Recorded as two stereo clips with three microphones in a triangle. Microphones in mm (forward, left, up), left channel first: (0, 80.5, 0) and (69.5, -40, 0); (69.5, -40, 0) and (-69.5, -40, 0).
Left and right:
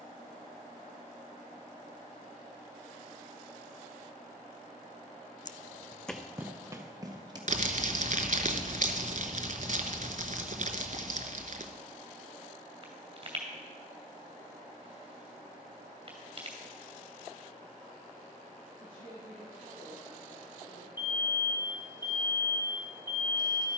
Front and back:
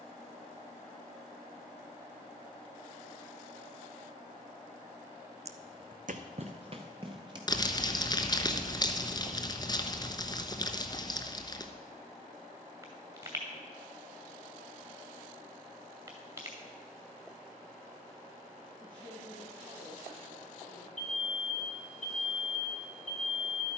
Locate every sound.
5.5 s footsteps: 145° left, 0.7 m; by 7.4 s 120° right, 2 m
7.5 s crumpling: 55° right, 1.0 m
12.8 s a pop: 115° right, 2.5 m
18.8 s a woman speaking: 155° left, 5 m
21.0 s a fire alarm: 10° left, 4 m